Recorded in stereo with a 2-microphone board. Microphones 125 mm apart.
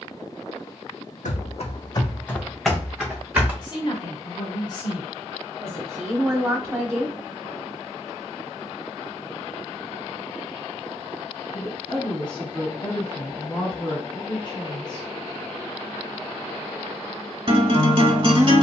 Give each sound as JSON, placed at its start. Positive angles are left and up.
{"t": 1.2, "sound": "running footsteps", "side_deg": 80, "distance_m": 0.6}
{"t": 3.6, "sound": "a woman speaking", "side_deg": 35, "distance_m": 1.9}
{"t": 5.6, "sound": "a woman speaking", "side_deg": -20, "distance_m": 1.0}
{"t": 11.5, "sound": "a woman speaking", "side_deg": 40, "distance_m": 1.4}
{"t": 17.5, "sound": "a guitar", "side_deg": -40, "distance_m": 0.7}